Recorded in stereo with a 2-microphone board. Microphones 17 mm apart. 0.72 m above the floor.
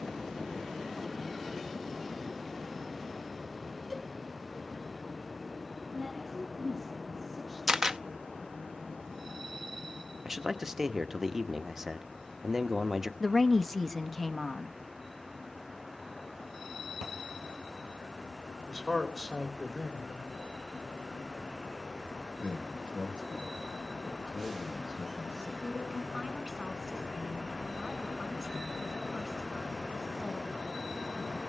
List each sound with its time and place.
3.9 s a cowbell: 65° left (ahead or behind), 4 m
5.9 s a woman speaking: 40° left (ahead or behind), 8 m
7.7 s a camera shutter: 35° right (ahead or behind), 0.5 m
10.2 s a man speaking: 20° right (ahead or behind), 0.9 m
13.2 s a woman speaking: 15° left (ahead or behind), 1.0 m
18.7 s a man speaking: 20° right (ahead or behind), 3.5 m
22.4 s a man speaking: 70° left (ahead or behind), 9.5 m
25.6 s a woman speaking: 40° right (ahead or behind), 3.5 m